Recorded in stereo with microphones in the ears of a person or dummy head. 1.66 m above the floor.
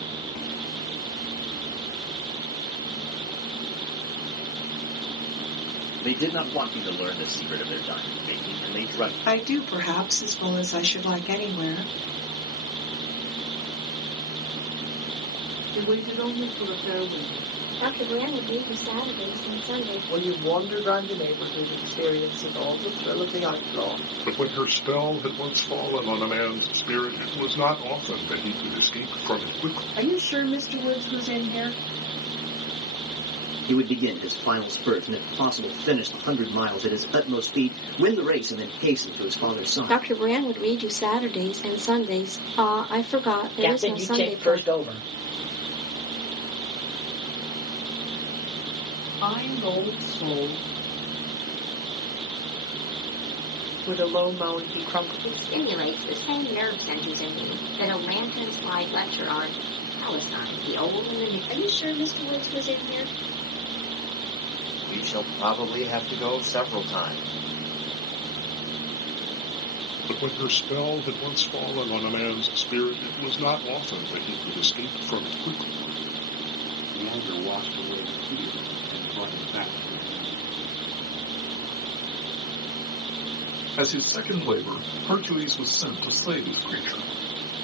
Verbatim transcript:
They did not want me to learn the secret of their diamond making, and they drugged me. I do, perhaps, as well as I should like anywhere. They waited only for a fair winter. Doctor Graham would leave on Saturdays and Sundays. When you wandered around the neighborhood experiencing all the thrill of the outlaw. But when her spell had once fallen on a man's spirit, it was not often that he could escape from it quickly. Are you sure Mister Woods was in here? He would begin his final spurt and, if possible, finish the hundred miles at his utmost speed, win the race, and then hasten to his father's side. Doctor Brand would read you Saturdays and Sundays. Ah, uh, I forgot. There Captain, is no you Sunday take first over. Fine old soul. With a low moan, he crumpled. It stimulates the same nerve centers in me that a lantern-slide lecture on Palestine, the old and the new. Are you sure Mister Woods was in here? We shall probably have to go several times. But when her spell had once fallen on a man's spirit, it was not often that he could escape from it quickly. The anger washed away the fear and brought him back. As his second labor, Hercules was sent to slay this creature.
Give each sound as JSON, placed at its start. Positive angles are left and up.
{"t": 6.0, "sound": "a man speaking", "side_deg": 15, "distance_m": 0.7}
{"t": 9.3, "sound": "a woman speaking", "side_deg": 45, "distance_m": 0.9}
{"t": 15.8, "sound": "a woman speaking", "side_deg": -70, "distance_m": 0.7}
{"t": 17.8, "sound": "a woman speaking", "side_deg": -35, "distance_m": 1.5}
{"t": 20.1, "sound": "a woman speaking", "side_deg": 15, "distance_m": 1.6}
{"t": 24.3, "sound": "a man speaking", "side_deg": 10, "distance_m": 1.0}
{"t": 30.0, "sound": "a woman speaking", "side_deg": -35, "distance_m": 1.0}
{"t": 33.7, "sound": "a man speaking", "side_deg": -70, "distance_m": 0.7}
{"t": 39.9, "sound": "a woman speaking", "side_deg": 0, "distance_m": 1.0}
{"t": 43.6, "sound": "a man speaking", "side_deg": 5, "distance_m": 1.6}
{"t": 49.2, "sound": "a woman speaking", "side_deg": 50, "distance_m": 1.3}
{"t": 53.9, "sound": "a woman speaking", "side_deg": -5, "distance_m": 0.7}
{"t": 55.2, "sound": "a woman speaking", "side_deg": 45, "distance_m": 1.0}
{"t": 61.5, "sound": "a woman speaking", "side_deg": 35, "distance_m": 0.9}
{"t": 64.8, "sound": "a man speaking", "side_deg": 15, "distance_m": 1.0}
{"t": 70.1, "sound": "a man speaking", "side_deg": 35, "distance_m": 0.5}
{"t": 76.9, "sound": "a man speaking", "side_deg": -35, "distance_m": 0.9}
{"t": 83.8, "sound": "a man speaking", "side_deg": 0, "distance_m": 1.6}